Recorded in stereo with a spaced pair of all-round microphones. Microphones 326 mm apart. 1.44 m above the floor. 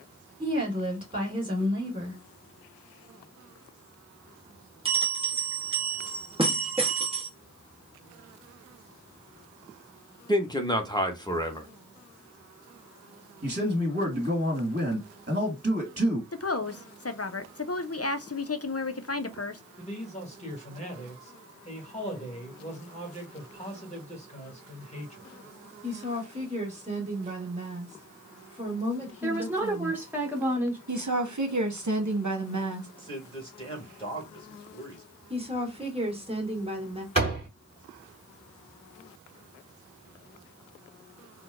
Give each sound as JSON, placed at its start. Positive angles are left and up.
{"t": 0.4, "sound": "a woman speaking", "side_deg": -15, "distance_m": 2.5}
{"t": 4.8, "sound": "a bell", "side_deg": -15, "distance_m": 1.0}
{"t": 10.3, "sound": "a man speaking", "side_deg": 10, "distance_m": 0.8}
{"t": 13.4, "sound": "a man speaking", "side_deg": -40, "distance_m": 1.7}
{"t": 16.3, "sound": "a woman speaking", "side_deg": 45, "distance_m": 0.5}
{"t": 19.8, "sound": "a man speaking", "side_deg": 20, "distance_m": 1.6}
{"t": 25.8, "sound": "a woman speaking", "side_deg": -20, "distance_m": 1.4}
{"t": 29.2, "sound": "a woman speaking", "side_deg": -5, "distance_m": 1.6}
{"t": 30.9, "sound": "a woman speaking", "side_deg": -60, "distance_m": 1.1}
{"t": 33.0, "sound": "a man speaking", "side_deg": 15, "distance_m": 1.8}
{"t": 35.3, "sound": "a woman speaking", "side_deg": -20, "distance_m": 1.2}
{"t": 37.1, "sound": "a door slam", "side_deg": 20, "distance_m": 2.5}